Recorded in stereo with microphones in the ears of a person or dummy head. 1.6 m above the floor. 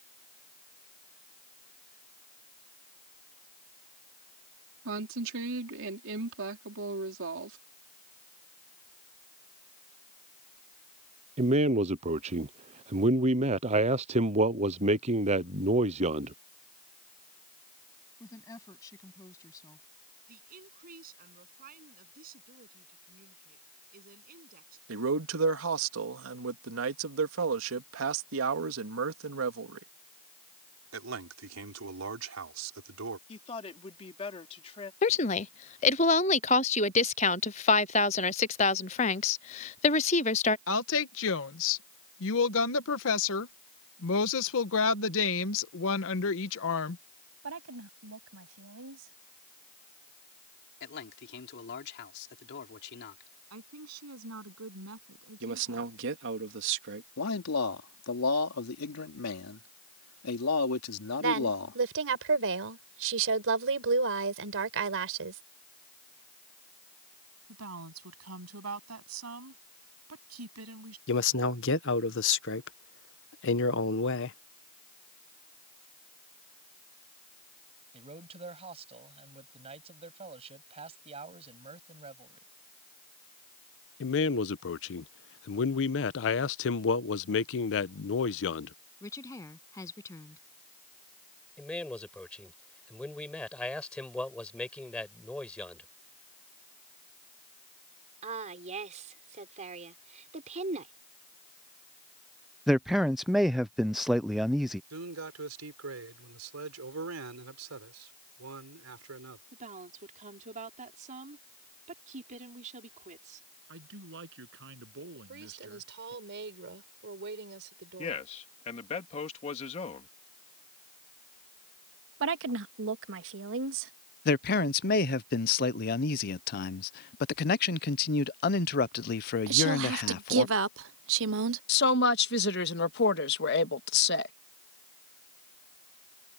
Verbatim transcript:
Concentrated and implacable resolve. A man was approaching, and when we met, I asked him what was making that noise yonder. With an effort, she composed herself. The increase and refinement of this ability to communicate is an index. They rode to their hostel, and with the knights of their fellowship passed the hours in mirth and revelry. At length he came to a large house at the door. He thought it would be better to trip. Certainly. It will only cost you a discount of five thousand or six thousand francs. The receiver start. I'll take Jones. You will gun the professor. Moses will grab the dames, one under each arm. But I could not look my feelings. At length he came to a large house, at the door of which he knocked. I think she has not a good method. You must now get out of the scrape. Blind law, the law of the ignorant man. A law which is not then, a law. Lifting up her veil, she showed lovely blue eyes and dark eyelashes. The balance would come to about that sum, but keep it and we... You must now get out of the scrape in your own way. They rode to their hostel, and with the knights of their fellowship passed the hours in mirth and revelry. A man was approaching, and when we met, I asked him what was making that noise yonder. Richard Hare has returned. A man was approaching, and when we met, I asked him what was making that noise yonder. Ah, yes, said Faria, the penknife. Their parents may have been slightly uneasy. Soon got to a steep grade when the sledge overran and upset us, one after another. The balance would come to about that sum, but keep it and we shall be quits. I do like your kind of bowling, the priest mister. And his tall maigre were awaiting us at the door. Yes, and the bedpost was his own. But I could not look my feelings. Their parents may have been slightly uneasy at times, but the connection continued uninterruptedly for a I year and a half. I have to give up, she moaned. So much visitors and reporters were able to say.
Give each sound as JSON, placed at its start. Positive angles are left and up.
{"t": 4.8, "sound": "a woman speaking", "side_deg": -70}
{"t": 11.4, "sound": "a man speaking", "side_deg": -35}
{"t": 18.2, "sound": "a woman speaking", "side_deg": 20}
{"t": 20.3, "sound": "a woman speaking", "side_deg": -50}
{"t": 24.9, "sound": "a man speaking", "side_deg": -70}
{"t": 30.9, "sound": "a man speaking", "side_deg": -80}
{"t": 33.3, "sound": "a woman speaking", "side_deg": 30}
{"t": 35.0, "sound": "a woman speaking", "side_deg": 40}
{"t": 40.7, "sound": "a woman speaking", "side_deg": 75}
{"t": 47.4, "sound": "a woman speaking", "side_deg": -80}
{"t": 50.8, "sound": "a man speaking", "side_deg": 65}
{"t": 53.5, "sound": "a woman speaking", "side_deg": -80}
{"t": 55.4, "sound": "a man speaking", "side_deg": -70}
{"t": 57.2, "sound": "a man speaking", "side_deg": 90}
{"t": 61.2, "sound": "a woman speaking", "side_deg": -75}
{"t": 67.5, "sound": "a woman speaking", "side_deg": -90}
{"t": 71.1, "sound": "a man speaking", "side_deg": 65}
{"t": 77.9, "sound": "a man speaking", "side_deg": -35}
{"t": 84.0, "sound": "a man speaking", "side_deg": 70}
{"t": 89.0, "sound": "a woman speaking", "side_deg": 15}
{"t": 91.6, "sound": "a man speaking", "side_deg": 5}
{"t": 98.2, "sound": "a woman speaking", "side_deg": -40}
{"t": 102.7, "sound": "a man speaking", "side_deg": 0}
{"t": 104.9, "sound": "a man speaking", "side_deg": -80}
{"t": 109.5, "sound": "a woman speaking", "side_deg": -40}
{"t": 113.7, "sound": "a man speaking", "side_deg": -65}
{"t": 115.2, "sound": "a woman speaking", "side_deg": -60}
{"t": 118.0, "sound": "a man speaking", "side_deg": 35}
{"t": 122.2, "sound": "a woman speaking", "side_deg": -70}
{"t": 124.2, "sound": "a man speaking", "side_deg": 55}
{"t": 129.5, "sound": "a woman speaking", "side_deg": -70}
{"t": 131.7, "sound": "a woman speaking", "side_deg": 60}